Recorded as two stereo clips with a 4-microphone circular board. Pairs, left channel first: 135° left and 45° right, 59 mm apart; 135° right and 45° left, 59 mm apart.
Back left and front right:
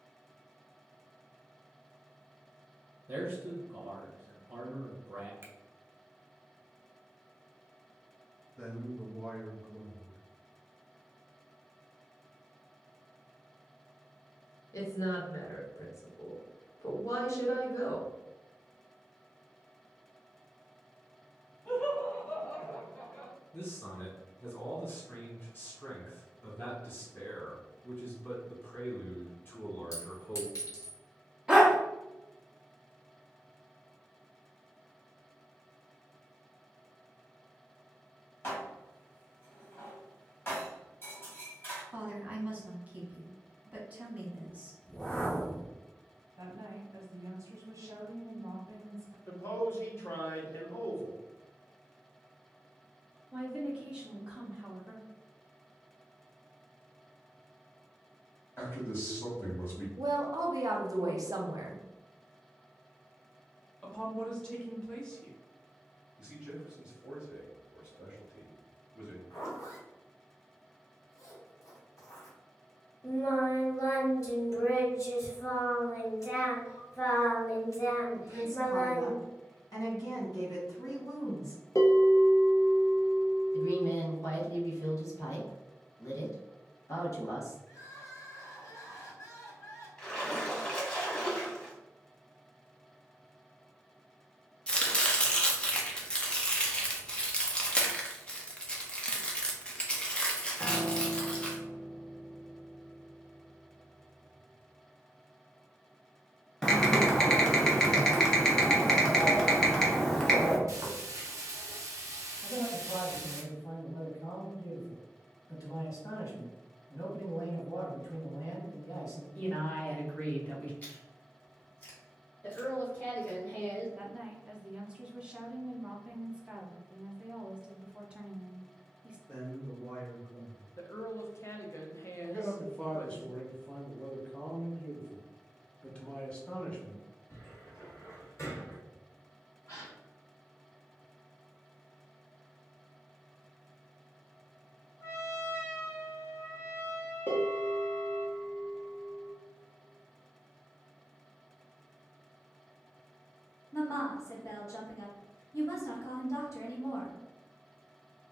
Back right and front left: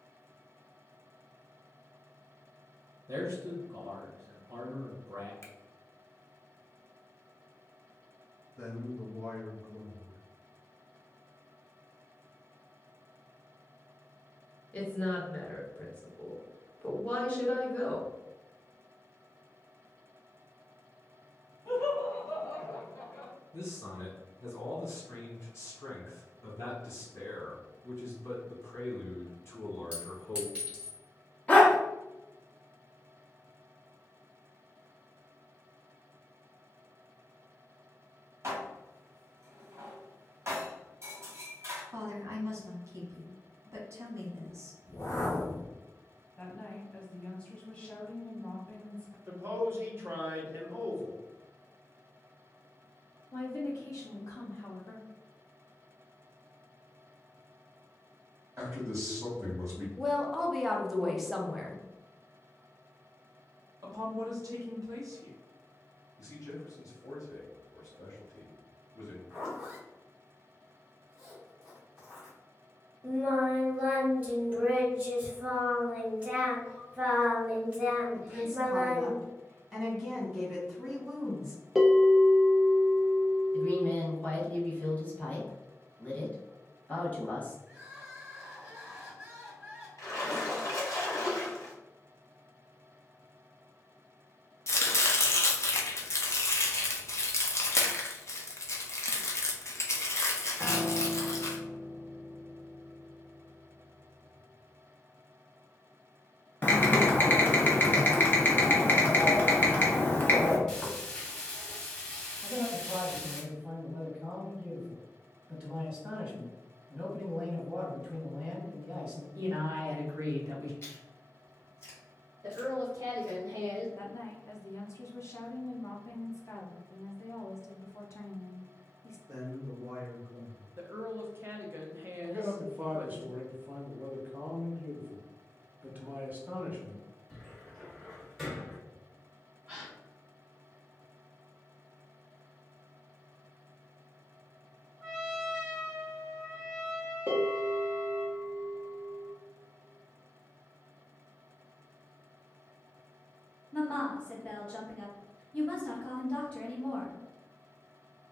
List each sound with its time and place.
3.1 s a man speaking: 10° left, 0.6 m
5.4 s a finger snap: 95° right, 0.5 m
8.6 s a man speaking: 140° right, 1.0 m
14.7 s a woman speaking: 160° left, 0.9 m
21.6 s laughter: 165° right, 1.3 m
23.5 s a man speaking: 175° right, 1.3 m
29.9 s a clink: 115° left, 1.3 m
31.5 s a dog barking: 110° right, 0.7 m
38.4 s dishes clattering: 85° left, 1.1 m
41.9 s a woman speaking: 20° left, 0.8 m
44.8 s a whoosh: 155° right, 0.7 m
46.4 s a woman speaking: 65° right, 0.8 m
49.3 s a man speaking: 90° left, 0.8 m
53.3 s a woman speaking: 130° right, 0.6 m
58.6 s a man speaking: 80° left, 1.0 m
60.0 s a woman speaking: 40° right, 0.6 m
63.8 s a woman speaking: 55° left, 0.9 m
66.2 s a man speaking: 125° right, 0.8 m
69.3 s a zipper: 125° left, 1.0 m
73.0 s singing: 110° left, 0.9 m
78.1 s a woman speaking: 125° left, 1.4 m
81.8 s a bell: 130° left, 0.5 m
83.5 s a woman speaking: 165° left, 1.1 m
87.7 s crying: 125° left, 1.3 m
90.0 s a splash: 150° right, 1.1 m
94.7 s chopping: 155° right, 0.5 m
100.6 s a piano: 170° left, 0.7 m
106.6 s typing on a keyboard: 150° right, 0.6 m
110.7 s frying: 60° right, 0.8 m
112.4 s a man speaking: 115° left, 1.4 m
119.3 s a man speaking: 70° left, 0.9 m
120.8 s chewing: 170° right, 0.9 m
122.4 s a woman speaking: 70° left, 1.0 m
124.0 s a woman speaking: 115° right, 0.6 m
129.3 s a man speaking: 60° left, 0.9 m
130.8 s a woman speaking: 95° left, 0.5 m
132.2 s a man speaking: 75° left, 0.6 m
137.3 s a cupboard door: 140° left, 0.9 m
139.7 s a gasp: 125° left, 1.6 m
145.0 s a trumpet: 130° left, 1.4 m
147.3 s a bell: 90° left, 0.8 m
153.7 s a woman speaking: 160° left, 1.1 m